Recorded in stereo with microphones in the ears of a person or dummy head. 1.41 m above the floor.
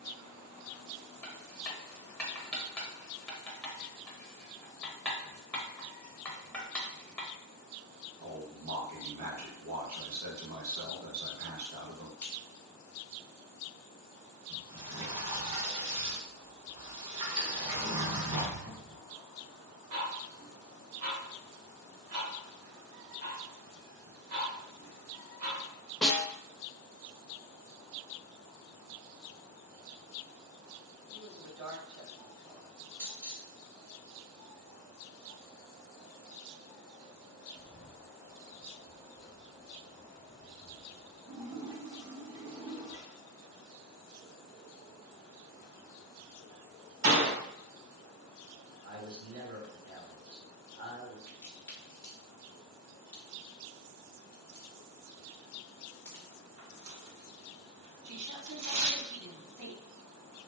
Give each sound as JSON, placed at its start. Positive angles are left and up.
{"t": 1.2, "sound": "writing", "side_deg": 5, "distance_m": 0.8}
{"t": 8.2, "sound": "a man speaking", "side_deg": -50, "distance_m": 1.5}
{"t": 12.2, "sound": "scissors", "side_deg": 15, "distance_m": 0.9}
{"t": 14.5, "sound": "a sliding door", "side_deg": -30, "distance_m": 1.5}
{"t": 19.9, "sound": "ticking", "side_deg": -80, "distance_m": 1.8}
{"t": 26.0, "sound": "a snare drum", "side_deg": 5, "distance_m": 0.8}
{"t": 31.1, "sound": "a man speaking", "side_deg": -75, "distance_m": 1.3}
{"t": 33.0, "sound": "a dropped coin", "side_deg": -60, "distance_m": 1.6}
{"t": 37.5, "sound": "a bird", "side_deg": 30, "distance_m": 0.9}
{"t": 41.3, "sound": "a splash", "side_deg": -25, "distance_m": 0.6}
{"t": 47.0, "sound": "a door slam", "side_deg": -70, "distance_m": 1.9}
{"t": 48.8, "sound": "a man speaking", "side_deg": -85, "distance_m": 1.9}
{"t": 51.3, "sound": "a crack", "side_deg": 20, "distance_m": 0.8}
{"t": 56.6, "sound": "tearing paper", "side_deg": -70, "distance_m": 1.3}
{"t": 58.0, "sound": "a woman speaking", "side_deg": -50, "distance_m": 1.7}